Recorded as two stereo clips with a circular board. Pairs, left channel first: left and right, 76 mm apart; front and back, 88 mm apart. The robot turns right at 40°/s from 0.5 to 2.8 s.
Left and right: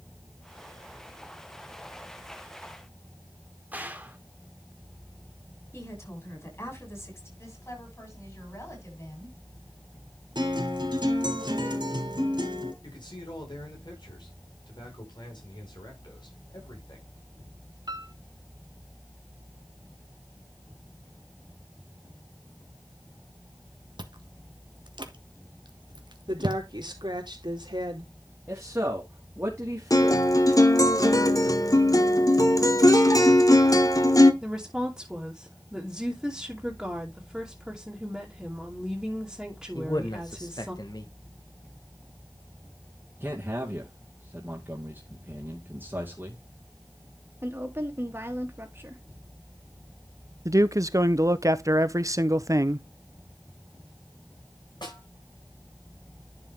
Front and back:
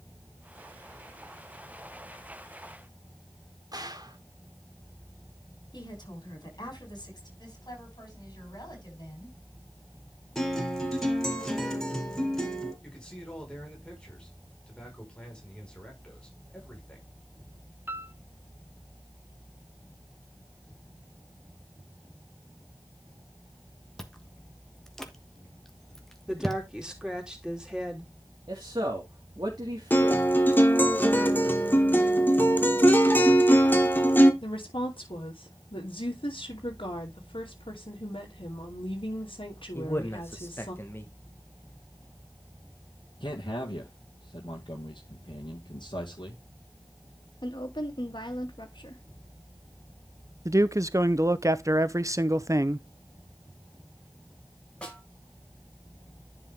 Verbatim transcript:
He had told her that after the sixteenth... This clever person is your relative, then. You could see it all there in the pictures. Tobacco plants and the insurrectos. Everything. The darky scratched his head. If so, what did he feel? The response was that Xuthus should regard the first person who met him on leaving the sanctuary he wouldn't as have his son. Me. Can't have you, said Montgomery's companion concisely. An open and violent rupture. The Duke is going to look after every single thing.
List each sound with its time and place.
3.7 s a gunshot: 155° right, 1.3 m
5.7 s a woman speaking: 40° left, 6.5 m
7.4 s a woman speaking: 40° left, 7 m
10.3 s a guitar: 85° right, 4 m
12.8 s a man speaking: 80° left, 5 m
17.9 s a piano: 115° right, 1.4 m
24.0 s chewing: 85° right, 1.3 m
26.3 s a woman speaking: 100° right, 3.5 m
28.5 s a man speaking: 145° right, 2 m
29.9 s a guitar: 65° left, 1.4 m
34.4 s a woman speaking: 5° right, 2.5 m
39.8 s a man speaking: 65° left, 1.4 m
43.2 s a man speaking: 25° right, 2.0 m
47.4 s a woman speaking: 30° right, 2 m
50.5 s a man speaking: 130° right, 0.7 m
54.8 s a snare drum: 75° left, 5.5 m